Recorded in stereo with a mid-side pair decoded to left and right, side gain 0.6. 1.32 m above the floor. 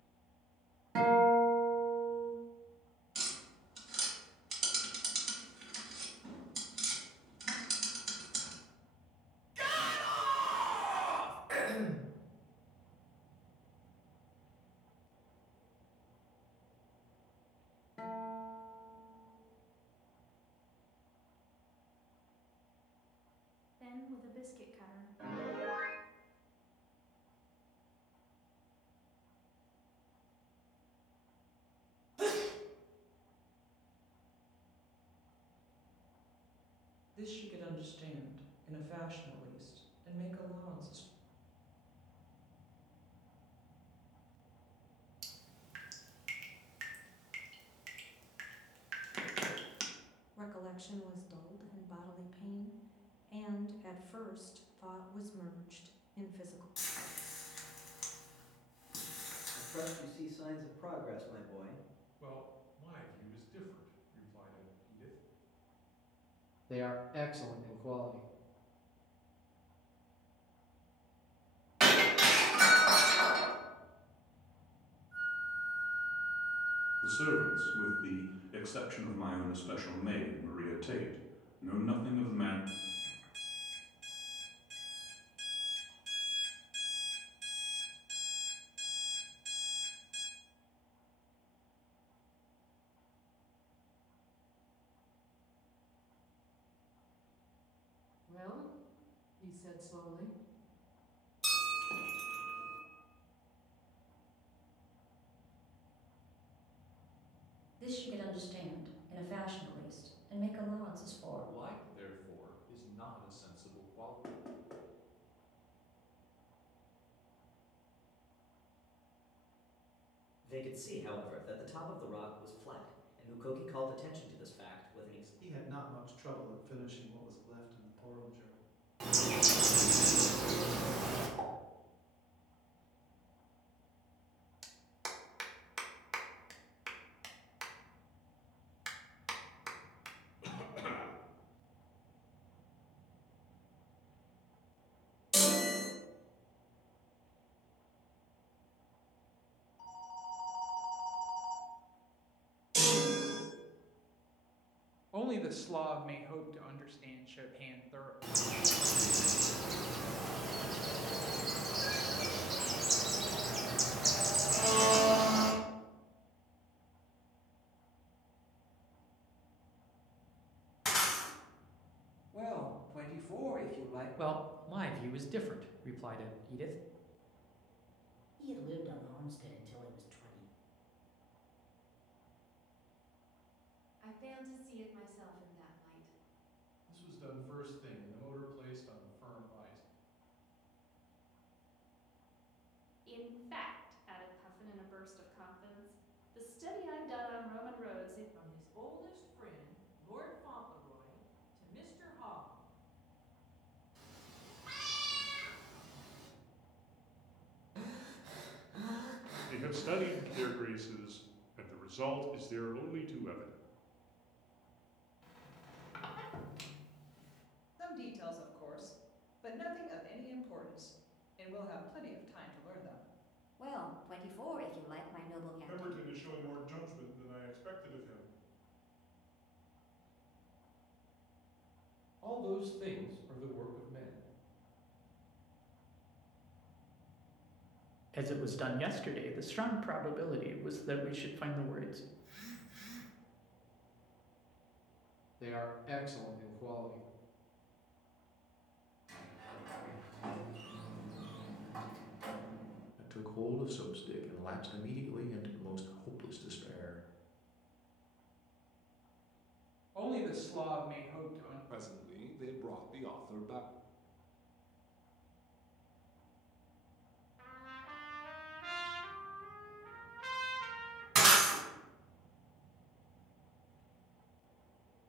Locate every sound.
0.9 s a guitar: 65° right, 1.3 m
3.1 s tapping: 40° right, 1.6 m
9.6 s a shout: 40° right, 1.7 m
11.5 s throat clearing: 35° right, 1.4 m
18.0 s a guitar: 30° left, 0.7 m
23.8 s a woman speaking: 20° right, 0.9 m
25.2 s a piano: 45° right, 1.1 m
32.2 s a sneeze: 35° right, 0.8 m
37.2 s a woman speaking: 45° right, 1.4 m
45.2 s dripping: 50° right, 0.6 m
50.4 s a woman speaking: 5° left, 0.8 m
56.8 s frying: 50° left, 1.0 m
59.5 s a man speaking: 45° left, 1.1 m
62.2 s a man speaking: 10° right, 1.1 m
66.7 s a man speaking: 10° left, 0.5 m
71.8 s breaking glass: 40° right, 1.6 m
75.1 s a flute: 40° right, 1.6 m
77.0 s a man speaking: 20° left, 0.8 m
82.7 s an alarm clock: 45° right, 1.6 m
98.3 s a woman speaking: 5° right, 1.0 m
101.4 s a bell: 15° right, 1.0 m
107.8 s a woman speaking: 45° right, 1.5 m
111.5 s a man speaking: 60° left, 0.7 m
114.2 s knocking: 20° left, 0.8 m
120.4 s a man speaking: 35° left, 1.1 m
125.4 s a man speaking: 50° right, 1.3 m
129.0 s a bird: 40° right, 0.7 m
131.4 s a pop: 40° right, 1.3 m
134.6 s a clap: 20° right, 0.7 m
140.4 s a cough: 60° left, 0.7 m
145.3 s a chime: 5° left, 0.5 m
149.8 s a phone ringing: 60° left, 0.6 m
152.7 s a chime: 45° right, 1.5 m
155.1 s a woman speaking: 15° right, 0.5 m
158.2 s a bird: 20° right, 0.5 m
164.5 s a blender: 20° right, 1.3 m
170.8 s breaking glass: 30° left, 1.4 m
172.3 s a woman speaking: 20° left, 0.9 m
174.2 s a man speaking: 15° right, 0.5 m
178.4 s a man speaking: 40° right, 1.3 m
184.0 s a woman speaking: 65° right, 1.2 m
186.9 s a man speaking: 40° right, 1.5 m
193.1 s a woman speaking: 10° right, 1.0 m
198.3 s a woman speaking: 35° right, 1.5 m
203.9 s a cat meowing: 30° right, 1.5 m
207.8 s breathing: 65° right, 0.6 m
209.5 s a man speaking: 50° right, 0.6 m
215.2 s a squeak: 30° left, 1.0 m
217.8 s a woman speaking: 40° left, 1.0 m
223.6 s a woman speaking: 30° left, 0.7 m
225.7 s a man speaking: 40° right, 1.5 m
232.2 s a man speaking: 40° right, 1.4 m
238.1 s a man speaking: 20° right, 0.7 m
242.2 s a phone buzzing: 40° right, 1.3 m
245.4 s a man speaking: 35° left, 0.7 m
249.1 s a sliding door: 40° right, 1.6 m
253.0 s a man speaking: 40° left, 0.7 m
259.9 s a woman speaking: 55° right, 1.3 m
261.7 s a man speaking: 45° right, 0.6 m
267.4 s a trumpet: 20° right, 0.7 m
271.1 s breaking glass: 45° right, 1.6 m